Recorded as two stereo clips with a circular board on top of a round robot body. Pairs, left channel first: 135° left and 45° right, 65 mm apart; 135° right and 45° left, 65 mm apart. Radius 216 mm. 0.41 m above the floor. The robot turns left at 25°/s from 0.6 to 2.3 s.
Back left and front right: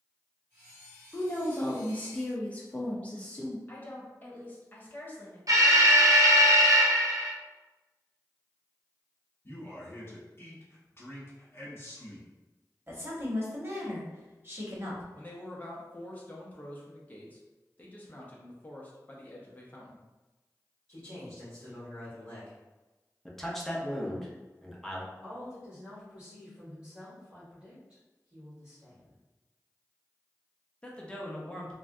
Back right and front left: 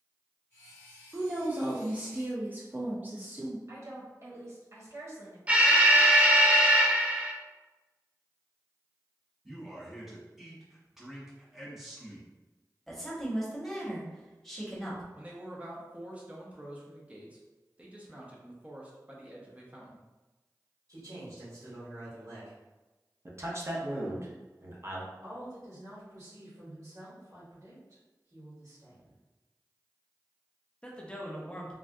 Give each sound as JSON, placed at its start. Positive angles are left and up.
{"t": 1.1, "sound": "a woman speaking", "azimuth_deg": 110, "distance_m": 0.8}
{"t": 3.7, "sound": "a woman speaking", "azimuth_deg": 75, "distance_m": 1.6}
{"t": 5.5, "sound": "an alarm", "azimuth_deg": -20, "distance_m": 0.7}
{"t": 9.4, "sound": "a man speaking", "azimuth_deg": 130, "distance_m": 1.6}
{"t": 12.9, "sound": "a woman speaking", "azimuth_deg": -50, "distance_m": 1.4}
{"t": 15.1, "sound": "a man speaking", "azimuth_deg": 95, "distance_m": 0.8}
{"t": 20.9, "sound": "a man speaking", "azimuth_deg": 55, "distance_m": 1.9}
{"t": 23.2, "sound": "a man speaking", "azimuth_deg": 50, "distance_m": 1.0}
{"t": 25.2, "sound": "a woman speaking", "azimuth_deg": 25, "distance_m": 1.9}
{"t": 30.8, "sound": "a man speaking", "azimuth_deg": 180, "distance_m": 0.9}